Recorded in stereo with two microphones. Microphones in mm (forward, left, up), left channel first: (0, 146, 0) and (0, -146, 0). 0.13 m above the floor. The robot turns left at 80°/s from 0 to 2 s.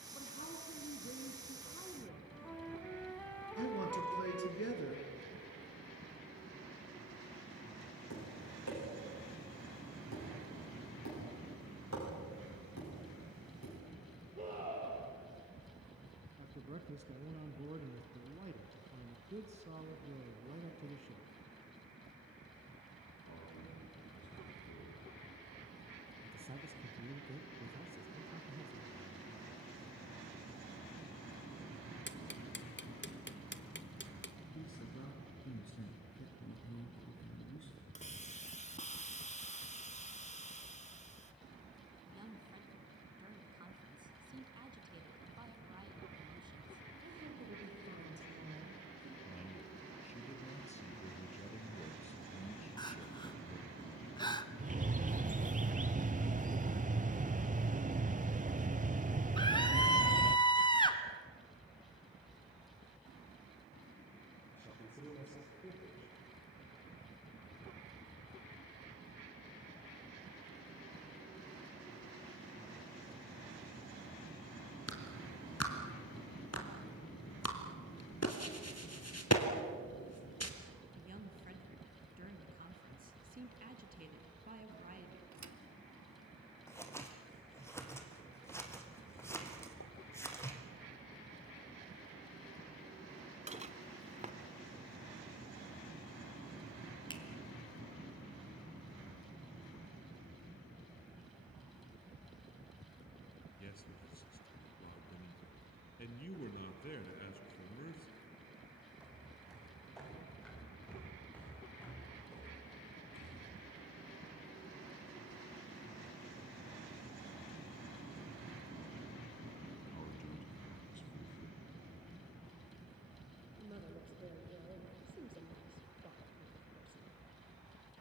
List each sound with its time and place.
0.1 s a woman speaking: 155° left, 1.8 m; by 2.2 s 10° left, 1.8 m
2.1 s a flute: 5° left (ahead or behind), 1.2 m
3.6 s a man speaking: 55° left (ahead or behind), 3 m
8.1 s tapping: 65° left (ahead or behind), 9.5 m
14.4 s a scream: 25° right (ahead or behind), 4 m
16.4 s a man speaking: 20° right (ahead or behind), 1.1 m
23.2 s a man speaking: 80° left, 8 m
26.2 s a man speaking: 20° right (ahead or behind), 1.2 m
32.1 s ticking: 40° left (ahead or behind), 0.9 m
34.5 s a man speaking: 45° left (ahead or behind), 2 m
38.0 s a hiss: 25° left (ahead or behind), 1.3 m
42.0 s a woman speaking: 15° right (ahead or behind), 1.4 m
47.0 s a woman speaking: 35° right (ahead or behind), 5.5 m
49.2 s a man speaking: 25° left (ahead or behind), 2 m
52.8 s crying: 15° left (ahead or behind), 1.0 m
54.6 s a bird: 25° right (ahead or behind), 0.8 m
59.4 s a scream: 15° left (ahead or behind), 1.5 m
64.5 s a man speaking: 5° left (ahead or behind), 4 m
74.9 s a clap: 60° left (ahead or behind), 2 m
81.0 s a woman speaking: 30° right (ahead or behind), 1.8 m
85.3 s a thud: 70° right (ahead or behind), 1.2 m
86.7 s scissors: 10° left (ahead or behind), 2.5 m
89.8 s a pop: 50° left (ahead or behind), 0.9 m
93.5 s dishes clattering: 25° right (ahead or behind), 0.8 m
97.1 s a finger snap: 15° left (ahead or behind), 1.9 m
103.6 s a man speaking: 30° left (ahead or behind), 1.4 m
109.0 s footsteps: 5° right (ahead or behind), 6.5 m; by 112.6 s 10° left (ahead or behind), 11 m
113.1 s a pop: 65° right (ahead or behind), 3.5 m
119.9 s a man speaking: 25° left (ahead or behind), 1.3 m
123.6 s a woman speaking: 15° right (ahead or behind), 2.5 m